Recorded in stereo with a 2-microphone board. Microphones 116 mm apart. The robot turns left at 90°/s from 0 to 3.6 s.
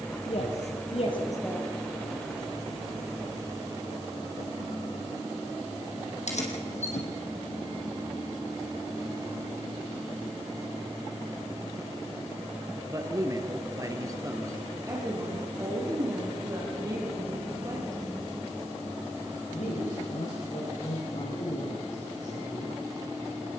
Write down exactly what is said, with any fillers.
Yes, yes, Ustad. But we may hold the fighting is thumbs. Everyone hold and run throughout the community as well. These must work in our communities.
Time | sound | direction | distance
0.3 | a woman speaking | 50° left (ahead or behind) | 4 m
6.3 | keys jangling | 70° left (ahead or behind) | 3.5 m
12.9 | a man speaking | 30° right (ahead or behind) | 2.5 m
14.9 | a woman speaking | 30° right (ahead or behind) | 5 m
19.5 | a man speaking | 70° left (ahead or behind) | 7.5 m